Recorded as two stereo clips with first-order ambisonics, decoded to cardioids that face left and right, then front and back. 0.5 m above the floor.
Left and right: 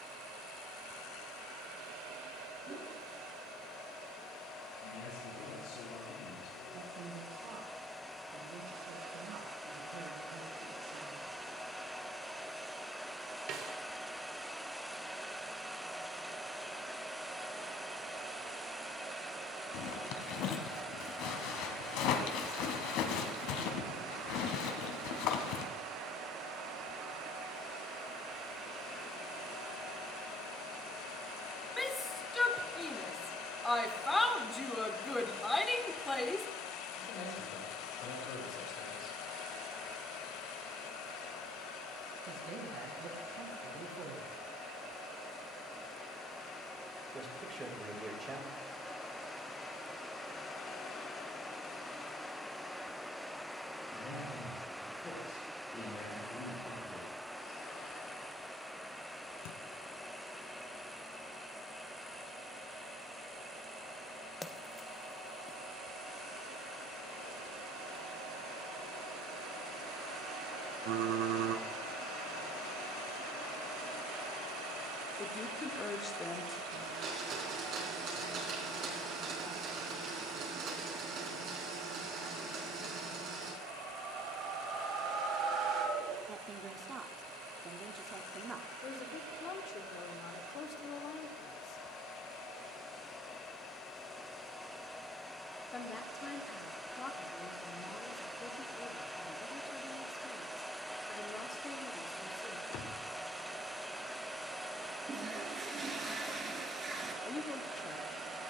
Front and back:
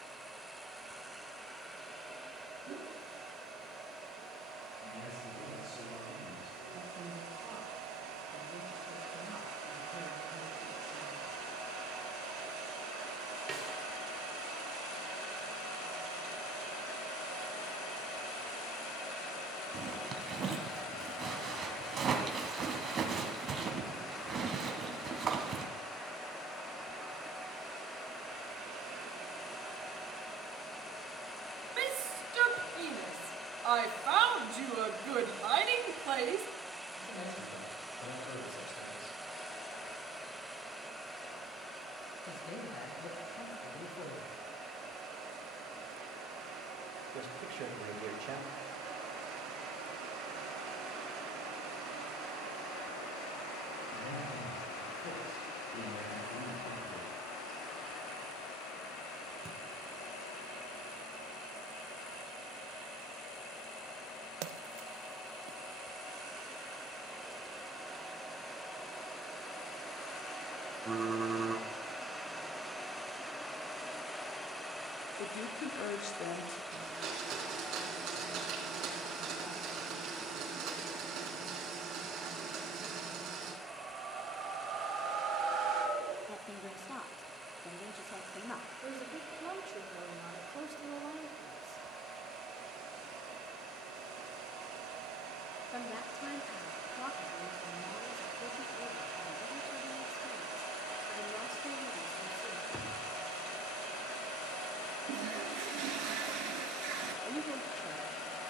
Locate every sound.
2.7 s a whoosh: 145° right, 2.5 m
4.8 s a man speaking: 70° left, 5 m
6.7 s a woman speaking: 120° right, 4.5 m
13.5 s a snare drum: 110° right, 1.9 m
19.7 s a zipper: 115° left, 1.7 m
31.8 s a shout: 170° left, 1.1 m
37.0 s a man speaking: 50° left, 6.5 m
42.3 s a man speaking: 50° right, 3 m
47.1 s a man speaking: 160° right, 2.5 m
53.9 s a man speaking: 15° left, 4 m
59.5 s a thud: 100° left, 1.4 m
64.4 s a splash: 170° left, 0.7 m
70.8 s typing on a keyboard: 105° right, 1.8 m
75.2 s a woman speaking: 20° left, 1.1 m
76.7 s a blender: 140° right, 4 m
83.6 s a whoosh: 125° right, 4 m
86.3 s a woman speaking: 65° right, 0.9 m
88.8 s a woman speaking: 120° left, 1.5 m
95.7 s a woman speaking: 60° left, 1.3 m
102.7 s a door slam: 75° left, 1.4 m
105.0 s a toilet flushing: 160° right, 1.7 m
107.2 s a woman speaking: 100° left, 1.2 m